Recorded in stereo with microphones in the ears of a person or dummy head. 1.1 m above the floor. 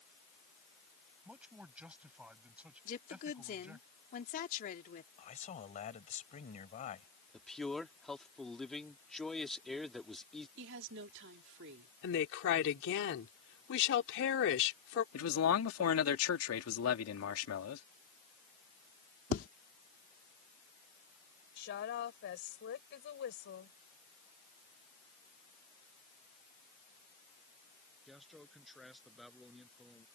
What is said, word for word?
Much more justified than such Dip the goods in when saturated with. I saw a lad at the spring nearby. The pure, healthful, living, joyous air that was eaten. He has no time free. And they cried again, we shall perish, for... It was long before another church rate was levied in Marshmallows. Shot off as slick as a whistle. Castro contrasts the Babylonian poem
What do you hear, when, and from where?
1.2 s a man speaking: 10° right (ahead or behind)
2.9 s a woman speaking: 50° left (ahead or behind)
5.2 s a man speaking: 40° left (ahead or behind)
7.3 s a man speaking: centre (ahead or behind)
10.6 s a woman speaking: 65° right (ahead or behind)
12.0 s a woman speaking: 65° left (ahead or behind)
15.1 s a man speaking: 80° left
19.3 s tapping: 50° left (ahead or behind)
21.6 s a woman speaking: 60° left (ahead or behind)
28.1 s a man speaking: centre (ahead or behind)